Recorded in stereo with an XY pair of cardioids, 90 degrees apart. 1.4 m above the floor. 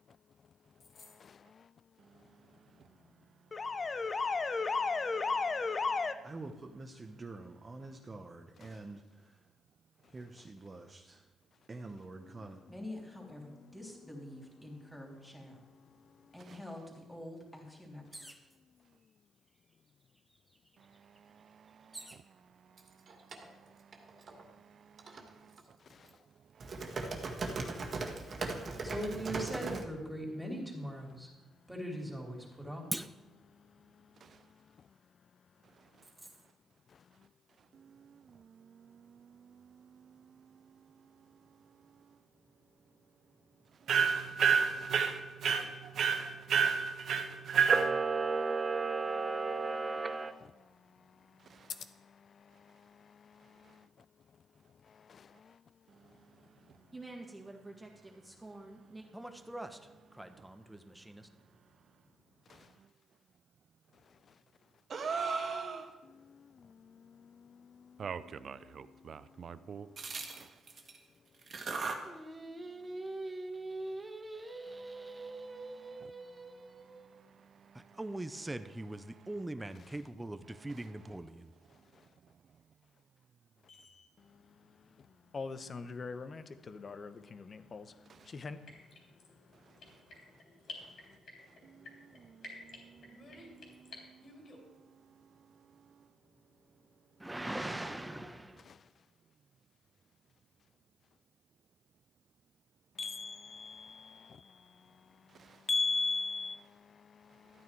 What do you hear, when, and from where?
0.8 s a dropped coin: 60° left, 2.5 m
3.5 s an alarm: 35° left, 0.6 m
6.2 s a man speaking: 25° right, 1.0 m
12.7 s a woman speaking: 10° left, 3.5 m
18.1 s a bird: 5° right, 1.3 m
22.8 s keys jangling: 50° right, 2 m
26.6 s typing on a keyboard: 45° right, 1.7 m
28.8 s a woman speaking: 5° left, 3.5 m
32.9 s a clunk: 5° right, 0.7 m
36.0 s a dropped coin: 15° right, 2 m
43.9 s hammering: 65° right, 1.3 m
47.7 s a camera shutter: 30° right, 0.7 m
51.7 s scissors: 70° left, 0.7 m
56.9 s a woman speaking: 15° right, 2 m
59.1 s a man speaking: straight ahead, 1.2 m
64.9 s a gasp: 50° right, 1.4 m
68.0 s a man speaking: 50° right, 0.6 m
70.0 s a crack: 45° right, 1.8 m
72.0 s singing: 20° right, 1.4 m
77.8 s a man speaking: 10° right, 0.7 m
83.7 s a chime: 65° left, 3 m
85.3 s a man speaking: 40° left, 0.9 m
88.7 s dripping: 60° left, 4 m
93.0 s a child speaking: 50° left, 3.5 m
97.2 s a whoosh: 10° right, 0.9 m
103.0 s a chime: 40° left, 0.6 m